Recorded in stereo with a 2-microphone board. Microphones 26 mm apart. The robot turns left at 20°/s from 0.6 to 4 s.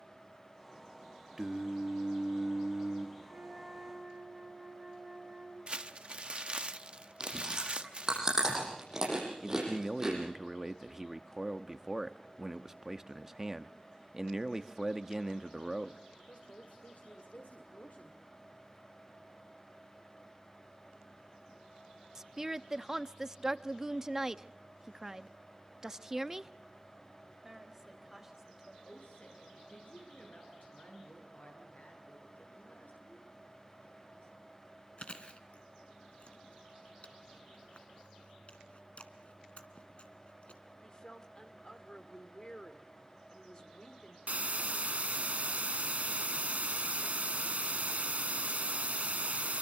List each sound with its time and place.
1.4 s singing: 25° right, 1.3 m; by 3.1 s 55° right, 1.3 m
3.2 s a flute: 35° right (ahead or behind), 10 m; by 5.6 s 20° right (ahead or behind), 10 m
5.7 s crumpling: 45° right (ahead or behind), 0.9 m
7.2 s chewing: 20° right (ahead or behind), 7 m
9.4 s a man speaking: 20° right (ahead or behind), 0.7 m
16.2 s a woman speaking: 70° left (ahead or behind), 2 m
22.1 s a woman speaking: 20° right (ahead or behind), 0.6 m
27.4 s a woman speaking: 10° right (ahead or behind), 4 m
28.8 s a woman speaking: 65° left (ahead or behind), 8.5 m
35.0 s chewing: 50° left (ahead or behind), 1.7 m
40.8 s a woman speaking: 35° left (ahead or behind), 1.8 m
44.3 s a hiss: 65° right (ahead or behind), 1.2 m